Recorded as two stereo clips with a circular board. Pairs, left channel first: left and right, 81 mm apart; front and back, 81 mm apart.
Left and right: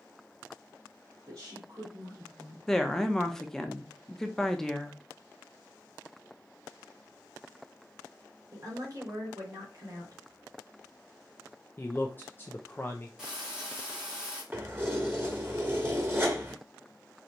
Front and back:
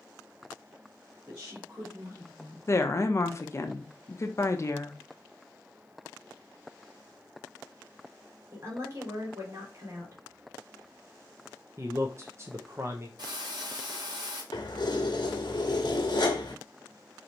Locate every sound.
1.3 s a woman speaking: 135° right, 2 m
2.7 s a woman speaking: 10° left, 0.7 m
8.5 s a woman speaking: 135° right, 3 m
11.8 s a man speaking: 145° left, 0.6 m
13.2 s frying: 170° right, 2 m
14.5 s keys jangling: 25° right, 1.1 m